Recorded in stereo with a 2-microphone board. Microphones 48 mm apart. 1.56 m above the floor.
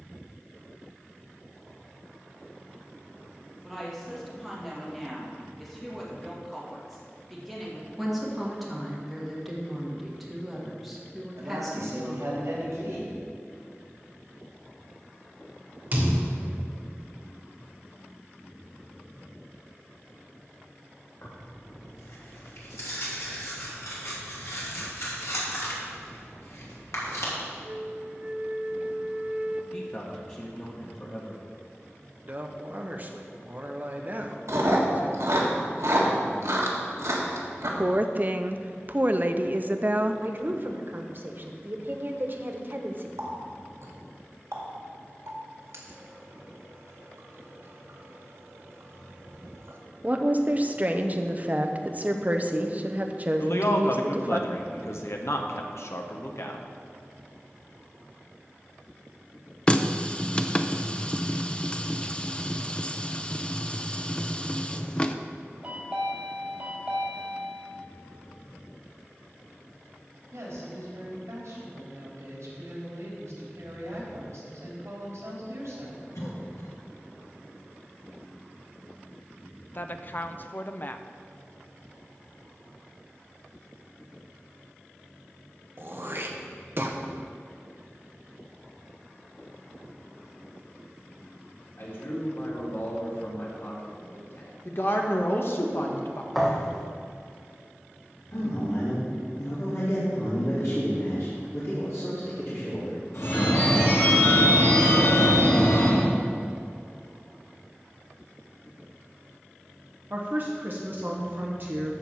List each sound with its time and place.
3.6 s a woman speaking: centre (ahead or behind), 2.5 m
8.0 s a woman speaking: centre (ahead or behind), 2.5 m
11.4 s a man speaking: 75° right (ahead or behind), 4 m
15.9 s a thud: 35° right (ahead or behind), 2.5 m
21.2 s tearing paper: 80° left, 3.5 m
27.6 s a flute: 25° right (ahead or behind), 0.6 m
29.7 s a man speaking: 40° left (ahead or behind), 1.1 m
32.2 s a man speaking: 40° right (ahead or behind), 1.1 m
34.5 s chewing: 80° right, 1.7 m
37.8 s a woman speaking: 35° right (ahead or behind), 0.6 m
40.2 s a woman speaking: 45° right (ahead or behind), 1.1 m
43.2 s a running tap: 75° right (ahead or behind), 2 m
50.0 s a woman speaking: 35° right (ahead or behind), 0.8 m
53.4 s a man speaking: 65° left (ahead or behind), 1.1 m
59.7 s a running tap: 20° left (ahead or behind), 0.5 m
65.6 s a chime: 25° right (ahead or behind), 4.5 m
70.3 s a woman speaking: 80° right, 3.5 m
76.2 s a cough: 80° left, 2.5 m
79.8 s a woman speaking: 40° left (ahead or behind), 0.6 m
85.8 s throat clearing: 50° right (ahead or behind), 1.0 m
91.8 s a man speaking: 65° left (ahead or behind), 3.5 m
94.7 s a woman speaking: 50° left (ahead or behind), 1.4 m
96.3 s a thud: 5° left (ahead or behind), 2.5 m
98.3 s a man speaking: 70° left (ahead or behind), 3.5 m
103.1 s a phone ringing: 65° left (ahead or behind), 2 m
110.1 s a woman speaking: 45° right (ahead or behind), 1.3 m